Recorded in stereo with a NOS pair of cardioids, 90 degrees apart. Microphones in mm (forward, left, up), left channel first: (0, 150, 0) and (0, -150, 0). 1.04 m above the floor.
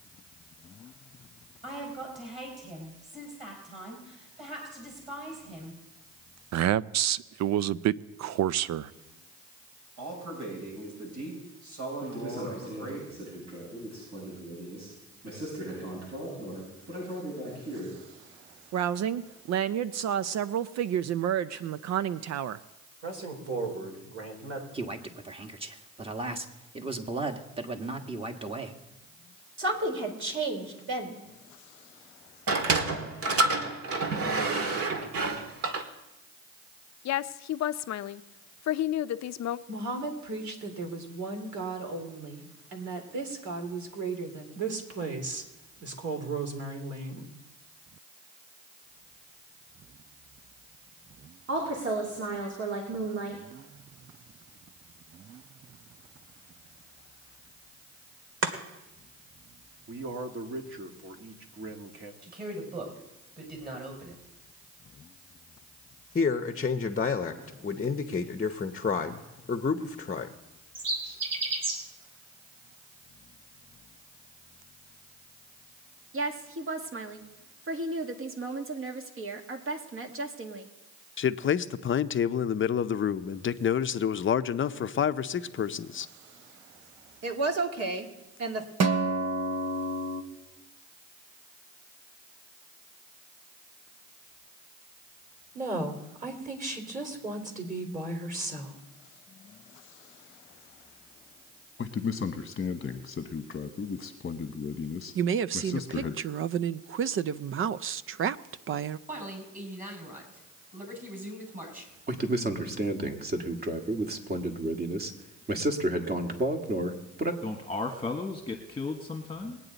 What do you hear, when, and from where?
1.6 s a woman speaking: 20° right, 4 m
6.5 s a man speaking: 65° right, 0.5 m
10.0 s a man speaking: 70° right, 7 m
12.0 s a man speaking: 60° right, 9.5 m
18.7 s a woman speaking: 65° right, 0.5 m
23.0 s a man speaking: 55° right, 4 m
24.7 s a man speaking: 20° right, 1.6 m
29.6 s a woman speaking: 40° right, 3.5 m
32.5 s a sliding door: 50° right, 1.8 m
37.0 s a woman speaking: 65° left, 0.6 m
39.7 s a woman speaking: 65° right, 3 m
44.5 s a woman speaking: 50° right, 3 m
51.5 s a woman speaking: 55° right, 3 m
58.4 s chopping: 60° right, 1.7 m
59.9 s a man speaking: 45° right, 2.0 m
62.2 s a man speaking: 30° right, 6 m
66.2 s a man speaking: 30° left, 0.8 m
70.8 s a bird: 55° right, 3.5 m
76.1 s a woman speaking: 45° right, 2.0 m
81.2 s a man speaking: 45° left, 0.6 m
87.2 s a woman speaking: 55° right, 2.5 m
88.8 s a guitar: 65° right, 1.7 m
95.5 s a woman speaking: 25° right, 3 m
101.8 s a man speaking: 40° left, 1.0 m
105.2 s a woman speaking: 45° right, 0.6 m
109.1 s a man speaking: 30° right, 6.5 m
112.1 s a man speaking: 30° right, 1.9 m
117.4 s a man speaking: 15° left, 1.3 m